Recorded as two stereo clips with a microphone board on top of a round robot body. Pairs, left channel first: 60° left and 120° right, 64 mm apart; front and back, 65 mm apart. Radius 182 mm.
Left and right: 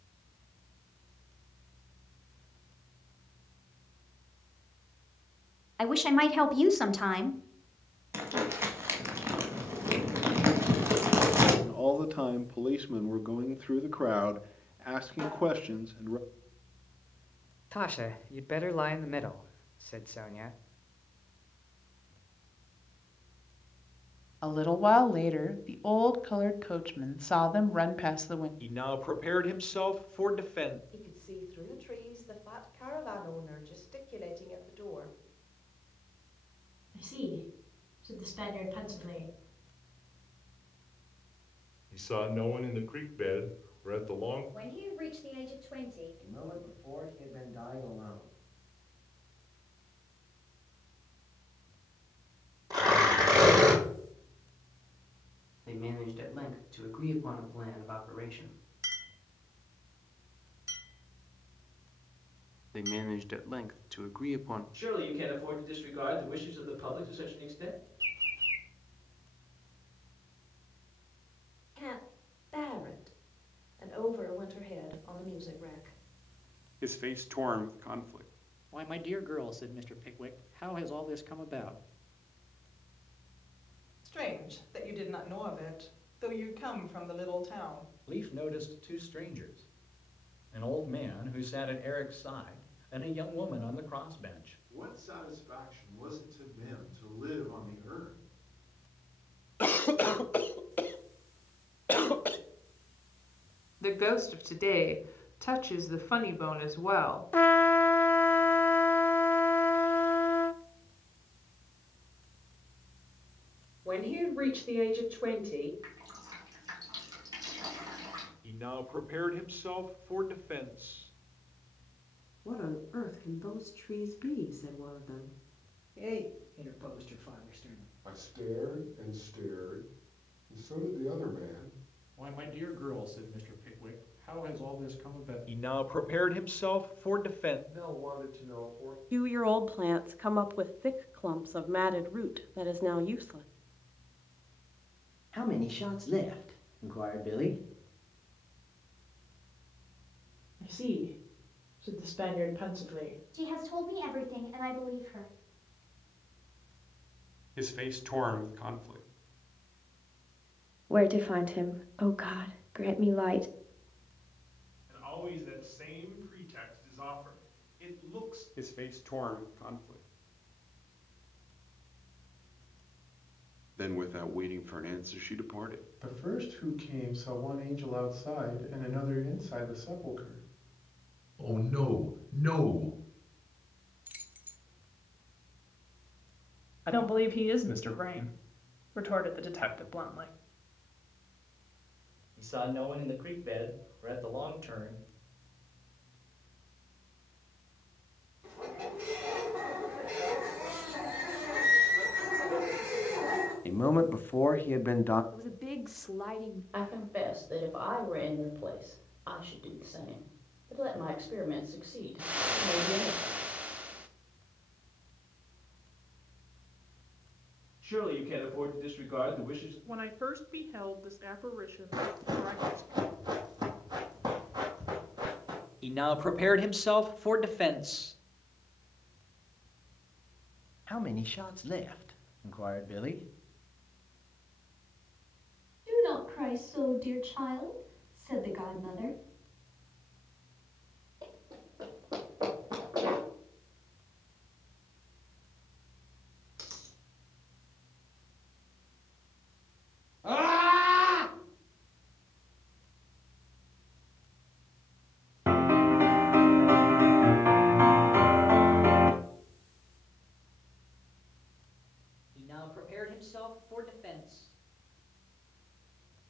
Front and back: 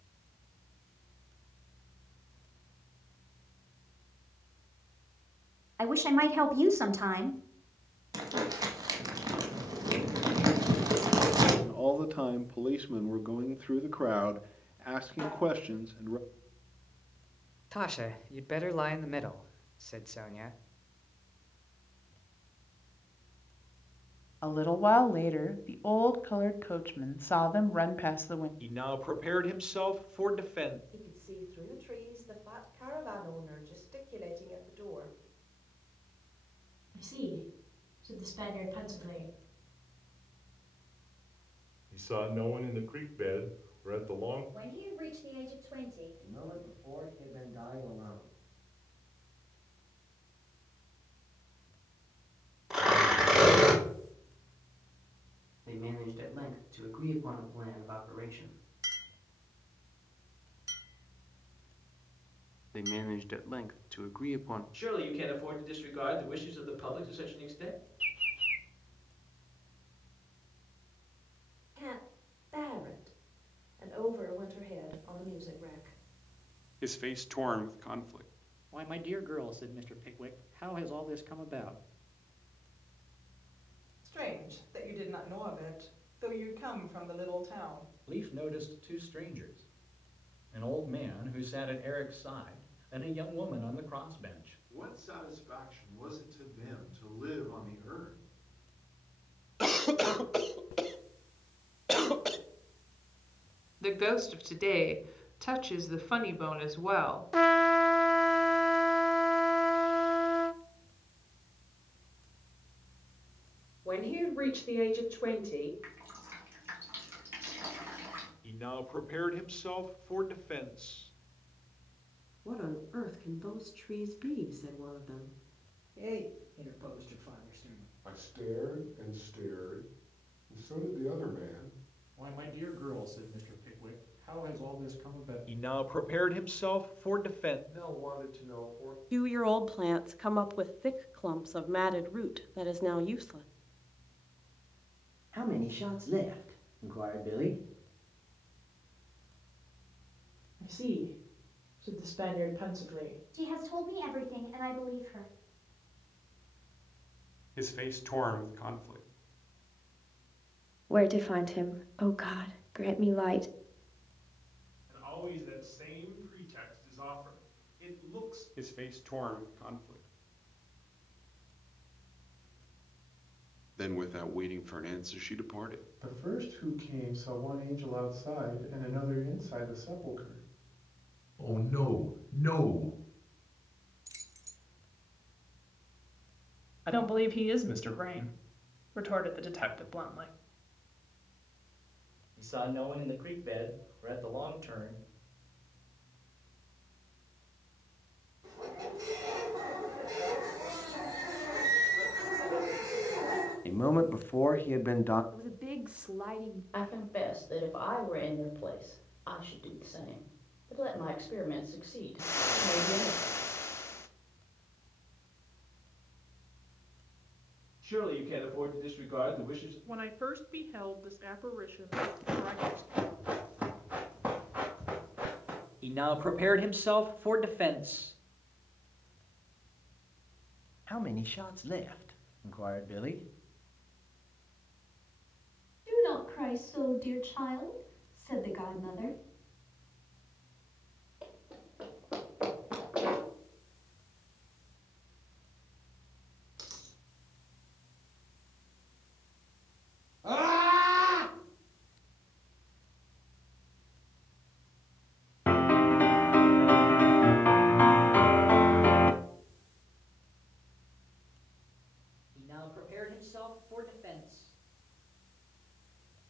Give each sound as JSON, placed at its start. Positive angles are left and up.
{"t": 5.8, "sound": "a woman speaking", "azimuth_deg": 155, "distance_m": 1.5}
{"t": 8.1, "sound": "crumpling", "azimuth_deg": -170, "distance_m": 1.8}
{"t": 11.6, "sound": "a man speaking", "azimuth_deg": -155, "distance_m": 1.1}
{"t": 15.2, "sound": "a snare drum", "azimuth_deg": -60, "distance_m": 3.5}
{"t": 17.7, "sound": "a man speaking", "azimuth_deg": 70, "distance_m": 1.0}
{"t": 24.4, "sound": "a woman speaking", "azimuth_deg": -5, "distance_m": 1.0}
{"t": 28.6, "sound": "a man speaking", "azimuth_deg": 120, "distance_m": 1.2}
{"t": 30.9, "sound": "a woman speaking", "azimuth_deg": 130, "distance_m": 3.0}
{"t": 36.9, "sound": "a woman speaking", "azimuth_deg": 170, "distance_m": 5.5}
{"t": 41.9, "sound": "a man speaking", "azimuth_deg": 145, "distance_m": 2.0}
{"t": 44.5, "sound": "a man speaking", "azimuth_deg": 155, "distance_m": 2.5}
{"t": 46.2, "sound": "a man speaking", "azimuth_deg": 150, "distance_m": 4.0}
{"t": 52.7, "sound": "tearing paper", "azimuth_deg": -100, "distance_m": 5.0}
{"t": 55.7, "sound": "a man speaking", "azimuth_deg": 155, "distance_m": 3.0}
{"t": 58.8, "sound": "a clink", "azimuth_deg": -155, "distance_m": 1.7}
{"t": 62.7, "sound": "a man speaking", "azimuth_deg": -35, "distance_m": 1.0}
{"t": 64.7, "sound": "a man speaking", "azimuth_deg": -90, "distance_m": 5.0}
{"t": 68.0, "sound": "a bird", "azimuth_deg": -115, "distance_m": 1.2}
{"t": 71.8, "sound": "a woman speaking", "azimuth_deg": 135, "distance_m": 3.5}
{"t": 76.8, "sound": "a man speaking", "azimuth_deg": -90, "distance_m": 1.2}
{"t": 78.7, "sound": "a man speaking", "azimuth_deg": 155, "distance_m": 1.4}
{"t": 84.0, "sound": "a woman speaking", "azimuth_deg": 145, "distance_m": 3.5}
{"t": 88.1, "sound": "a man speaking", "azimuth_deg": 125, "distance_m": 2.0}
{"t": 94.7, "sound": "a man speaking", "azimuth_deg": -105, "distance_m": 5.5}
{"t": 99.6, "sound": "a cough", "azimuth_deg": 90, "distance_m": 1.3}
{"t": 103.8, "sound": "a woman speaking", "azimuth_deg": 100, "distance_m": 1.7}
{"t": 107.3, "sound": "a trumpet", "azimuth_deg": 90, "distance_m": 0.8}
{"t": 113.8, "sound": "a man speaking", "azimuth_deg": -60, "distance_m": 1.7}
{"t": 115.8, "sound": "dripping", "azimuth_deg": -125, "distance_m": 4.0}
{"t": 118.4, "sound": "a man speaking", "azimuth_deg": -70, "distance_m": 1.3}
{"t": 122.5, "sound": "a woman speaking", "azimuth_deg": 100, "distance_m": 1.8}
{"t": 126.0, "sound": "a man speaking", "azimuth_deg": 165, "distance_m": 1.9}
{"t": 128.1, "sound": "a man speaking", "azimuth_deg": -120, "distance_m": 4.0}
{"t": 132.2, "sound": "a man speaking", "azimuth_deg": 175, "distance_m": 3.0}
{"t": 135.5, "sound": "a man speaking", "azimuth_deg": 40, "distance_m": 0.9}
{"t": 137.7, "sound": "a man speaking", "azimuth_deg": -75, "distance_m": 3.5}
{"t": 139.1, "sound": "a woman speaking", "azimuth_deg": -115, "distance_m": 1.0}
{"t": 145.3, "sound": "a man speaking", "azimuth_deg": 145, "distance_m": 1.6}
{"t": 150.6, "sound": "a woman speaking", "azimuth_deg": -175, "distance_m": 1.9}
{"t": 153.3, "sound": "a woman speaking", "azimuth_deg": -145, "distance_m": 3.5}
{"t": 157.6, "sound": "a man speaking", "azimuth_deg": -50, "distance_m": 1.7}
{"t": 160.9, "sound": "a woman speaking", "azimuth_deg": -95, "distance_m": 1.2}
{"t": 164.9, "sound": "a man speaking", "azimuth_deg": 180, "distance_m": 5.0}
{"t": 168.6, "sound": "a man speaking", "azimuth_deg": 100, "distance_m": 1.1}
{"t": 173.8, "sound": "a man speaking", "azimuth_deg": -105, "distance_m": 1.4}
{"t": 176.0, "sound": "a man speaking", "azimuth_deg": 160, "distance_m": 4.5}
{"t": 181.4, "sound": "a man speaking", "azimuth_deg": -50, "distance_m": 2.0}
{"t": 184.1, "sound": "keys jangling", "azimuth_deg": 180, "distance_m": 1.1}
{"t": 186.9, "sound": "a woman speaking", "azimuth_deg": 85, "distance_m": 1.3}
{"t": 192.4, "sound": "a man speaking", "azimuth_deg": -155, "distance_m": 3.0}
{"t": 198.4, "sound": "a squeak", "azimuth_deg": 175, "distance_m": 4.0}
{"t": 203.7, "sound": "a man speaking", "azimuth_deg": 30, "distance_m": 1.0}
{"t": 205.3, "sound": "a woman speaking", "azimuth_deg": 155, "distance_m": 1.5}
{"t": 206.7, "sound": "a woman speaking", "azimuth_deg": -60, "distance_m": 1.8}
{"t": 212.2, "sound": "frying", "azimuth_deg": -50, "distance_m": 0.5}
{"t": 217.8, "sound": "a man speaking", "azimuth_deg": 180, "distance_m": 4.5}
{"t": 219.9, "sound": "a woman speaking", "azimuth_deg": -145, "distance_m": 1.3}
{"t": 221.9, "sound": "running footsteps", "azimuth_deg": -90, "distance_m": 0.5}
{"t": 225.8, "sound": "a man speaking", "azimuth_deg": 155, "distance_m": 1.4}
{"t": 230.9, "sound": "a man speaking", "azimuth_deg": 20, "distance_m": 1.0}
{"t": 235.9, "sound": "a woman speaking", "azimuth_deg": -65, "distance_m": 4.5}
{"t": 241.2, "sound": "running footsteps", "azimuth_deg": -105, "distance_m": 5.5}
{"t": 246.6, "sound": "a dropped coin", "azimuth_deg": -170, "distance_m": 2.5}
{"t": 250.2, "sound": "a scream", "azimuth_deg": 180, "distance_m": 3.5}
{"t": 255.5, "sound": "a piano", "azimuth_deg": -65, "distance_m": 0.6}
{"t": 262.4, "sound": "a man speaking", "azimuth_deg": 150, "distance_m": 2.0}